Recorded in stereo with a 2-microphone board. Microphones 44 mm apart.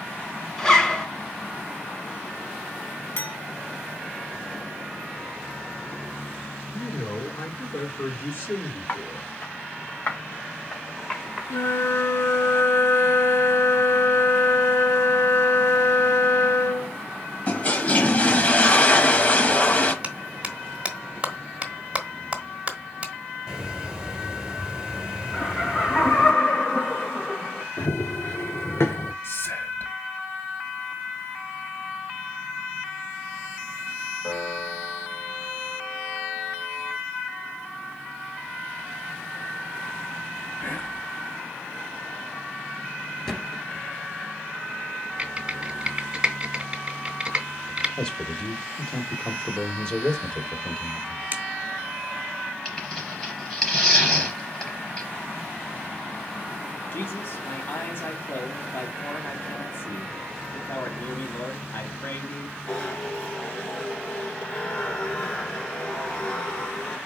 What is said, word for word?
You know, I think I've heard you sing before. That's pretty deep. You can't be comfortable in his arithmetic for thinking of that. Jesus, my eyes I close, thy form I cannot see. If thou art near me, Lord, I pray thee.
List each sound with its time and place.
0.6 s a zipper: 15° left (ahead or behind), 1.4 m
3.2 s a clink: 60° left (ahead or behind), 2 m
6.7 s a man speaking: 40° left (ahead or behind), 4 m
8.9 s footsteps: 50° left (ahead or behind), 4.5 m; by 11.5 s 5° right (ahead or behind), 1.2 m
11.5 s a flute: 75° left (ahead or behind), 1.2 m
17.5 s a toilet flushing: 35° left (ahead or behind), 1.1 m
20.0 s a clap: 30° right (ahead or behind), 1.2 m
23.5 s a hiss: 20° right (ahead or behind), 1.4 m
25.3 s laughter: 20° left (ahead or behind), 3 m
27.8 s running footsteps: 80° left, 1.9 m; by 29.1 s 65° left (ahead or behind), 1.6 m
29.2 s whispering: 55° left (ahead or behind), 2 m
34.2 s a piano: 40° left (ahead or behind), 4 m
40.6 s whispering: 50° left (ahead or behind), 4 m
43.2 s a thud: 15° left (ahead or behind), 1.7 m
45.2 s typing on a keyboard: 25° right (ahead or behind), 1.1 m
48.0 s a man speaking: 20° left (ahead or behind), 1.1 m
51.3 s a crack: 45° right (ahead or behind), 1.0 m
52.6 s tearing paper: 20° left (ahead or behind), 4 m
56.9 s a man speaking: 55° left (ahead or behind), 2.5 m
62.7 s a zipper: 25° left (ahead or behind), 3 m